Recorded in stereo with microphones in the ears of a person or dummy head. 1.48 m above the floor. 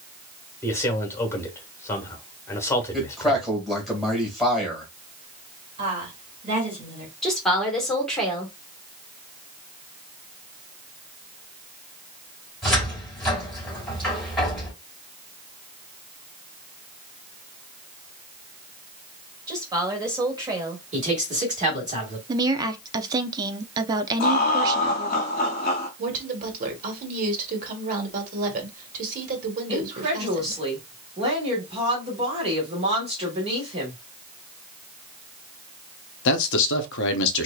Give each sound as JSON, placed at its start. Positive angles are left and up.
{"t": 0.6, "sound": "a man speaking", "side_deg": 15, "distance_m": 1.3}
{"t": 2.9, "sound": "a man speaking", "side_deg": 0, "distance_m": 2.0}
{"t": 5.8, "sound": "a woman speaking", "side_deg": -35, "distance_m": 2.5}
{"t": 7.2, "sound": "a woman speaking", "side_deg": 0, "distance_m": 1.7}
{"t": 12.6, "sound": "a cupboard door", "side_deg": 0, "distance_m": 3.0}
{"t": 19.5, "sound": "a woman speaking", "side_deg": -25, "distance_m": 1.6}
{"t": 20.9, "sound": "a man speaking", "side_deg": -35, "distance_m": 1.6}
{"t": 22.3, "sound": "a woman speaking", "side_deg": -20, "distance_m": 0.5}
{"t": 24.2, "sound": "laughter", "side_deg": 35, "distance_m": 0.7}
{"t": 26.0, "sound": "a woman speaking", "side_deg": -45, "distance_m": 1.4}
{"t": 29.7, "sound": "a woman speaking", "side_deg": -30, "distance_m": 1.5}
{"t": 36.2, "sound": "a man speaking", "side_deg": 65, "distance_m": 0.7}